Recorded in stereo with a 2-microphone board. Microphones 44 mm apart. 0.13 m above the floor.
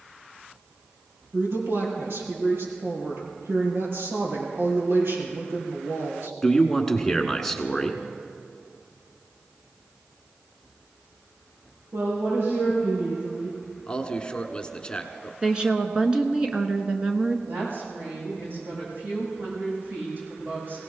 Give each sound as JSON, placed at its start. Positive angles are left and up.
{"t": 1.3, "sound": "a woman speaking", "side_deg": -65, "distance_m": 4.0}
{"t": 6.4, "sound": "a man speaking", "side_deg": 10, "distance_m": 1.3}
{"t": 11.9, "sound": "a woman speaking", "side_deg": -70, "distance_m": 4.5}
{"t": 13.9, "sound": "a man speaking", "side_deg": 25, "distance_m": 1.1}
{"t": 15.4, "sound": "a woman speaking", "side_deg": -20, "distance_m": 1.3}
{"t": 17.5, "sound": "a woman speaking", "side_deg": -55, "distance_m": 7.5}